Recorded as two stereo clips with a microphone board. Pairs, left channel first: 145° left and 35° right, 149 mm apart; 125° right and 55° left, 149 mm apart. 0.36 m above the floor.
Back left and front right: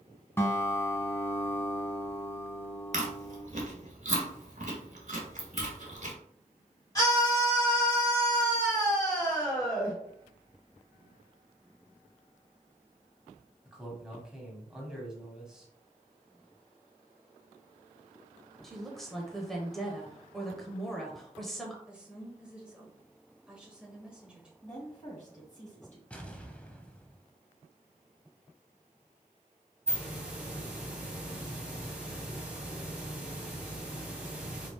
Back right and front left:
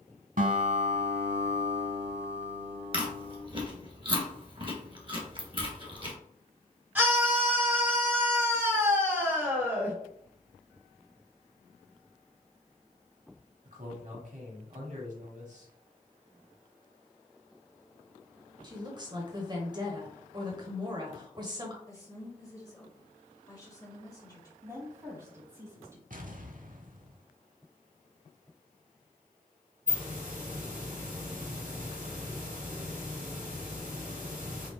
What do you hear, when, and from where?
0.4 s a guitar: 75° left, 1.0 m
2.9 s chewing: straight ahead, 1.3 m
7.0 s a scream: 120° left, 1.6 m
13.7 s a man speaking: 50° left, 1.5 m
18.6 s a woman speaking: 60° left, 1.0 m
21.9 s a woman speaking: 105° right, 1.4 m
24.6 s a woman speaking: 125° left, 1.8 m
26.1 s an explosion: 65° left, 0.6 m
29.9 s a hiss: 50° left, 1.5 m